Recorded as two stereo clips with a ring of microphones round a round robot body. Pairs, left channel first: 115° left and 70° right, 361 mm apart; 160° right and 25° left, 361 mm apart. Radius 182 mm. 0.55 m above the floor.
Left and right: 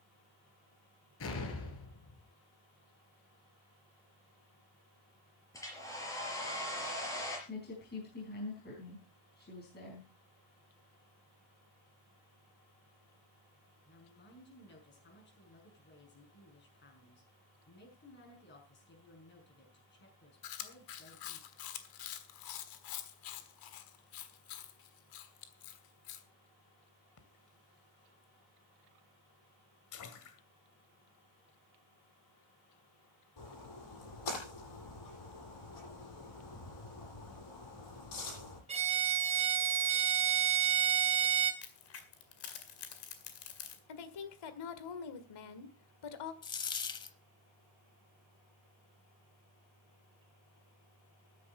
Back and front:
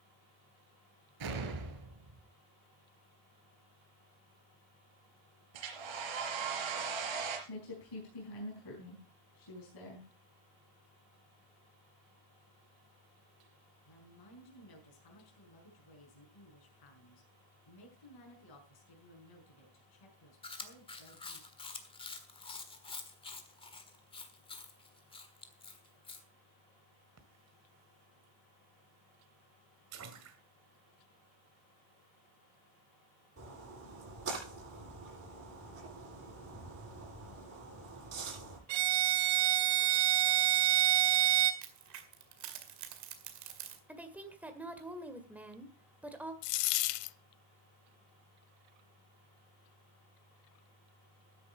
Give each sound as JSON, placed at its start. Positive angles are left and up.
{"t": 1.2, "sound": "an explosion", "azimuth_deg": 60, "distance_m": 3.0}
{"t": 5.5, "sound": "a hair dryer", "azimuth_deg": 30, "distance_m": 4.5}
{"t": 7.5, "sound": "a woman speaking", "azimuth_deg": 175, "distance_m": 4.5}
{"t": 13.8, "sound": "a woman speaking", "azimuth_deg": 175, "distance_m": 5.5}
{"t": 20.4, "sound": "chewing", "azimuth_deg": 130, "distance_m": 1.6}
{"t": 27.2, "sound": "a splash", "azimuth_deg": 70, "distance_m": 2.0}
{"t": 33.4, "sound": "a splash", "azimuth_deg": 80, "distance_m": 9.5}
{"t": 38.7, "sound": "a violin", "azimuth_deg": 5, "distance_m": 1.5}
{"t": 41.6, "sound": "a crack", "azimuth_deg": 60, "distance_m": 2.0}
{"t": 43.9, "sound": "a woman speaking", "azimuth_deg": 110, "distance_m": 1.9}
{"t": 46.4, "sound": "a dropped coin", "azimuth_deg": -170, "distance_m": 0.6}